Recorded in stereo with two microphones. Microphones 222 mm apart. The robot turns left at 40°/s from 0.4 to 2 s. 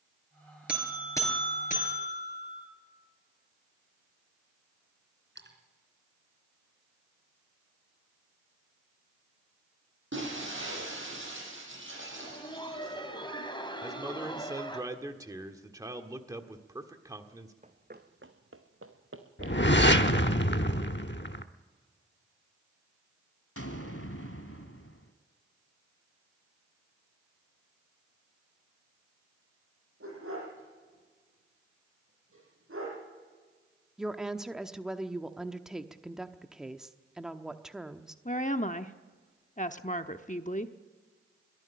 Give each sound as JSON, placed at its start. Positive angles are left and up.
{"t": 0.7, "sound": "a buzzer", "azimuth_deg": -175, "distance_m": 4.0}
{"t": 5.3, "sound": "a splash", "side_deg": -55, "distance_m": 3.0}
{"t": 10.1, "sound": "breaking glass", "side_deg": -60, "distance_m": 8.5}
{"t": 12.1, "sound": "laughter", "side_deg": 20, "distance_m": 3.5}
{"t": 13.8, "sound": "a man speaking", "side_deg": -15, "distance_m": 1.5}
{"t": 17.6, "sound": "running footsteps", "side_deg": -30, "distance_m": 1.7}
{"t": 19.4, "sound": "a whoosh", "side_deg": 55, "distance_m": 0.9}
{"t": 23.6, "sound": "an explosion", "side_deg": 85, "distance_m": 1.6}
{"t": 30.0, "sound": "a dog barking", "side_deg": -70, "distance_m": 9.0}
{"t": 34.0, "sound": "a woman speaking", "side_deg": 0, "distance_m": 1.0}
{"t": 38.2, "sound": "a woman speaking", "side_deg": 35, "distance_m": 0.8}